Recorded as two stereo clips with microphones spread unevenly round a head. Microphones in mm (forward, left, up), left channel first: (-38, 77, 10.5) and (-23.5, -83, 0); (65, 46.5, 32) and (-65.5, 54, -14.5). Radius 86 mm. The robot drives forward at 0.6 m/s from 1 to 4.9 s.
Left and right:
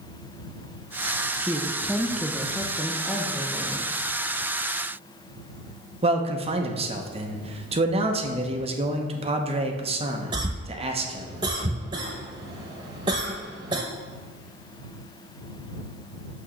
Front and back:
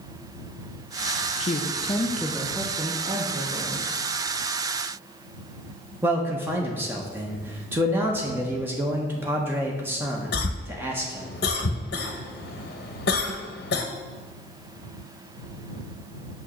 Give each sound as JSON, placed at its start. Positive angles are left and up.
{"t": 1.4, "sound": "a woman speaking", "azimuth_deg": -10, "distance_m": 0.6}
{"t": 6.0, "sound": "a man speaking", "azimuth_deg": -125, "distance_m": 0.9}
{"t": 10.3, "sound": "a cough", "azimuth_deg": -25, "distance_m": 0.6}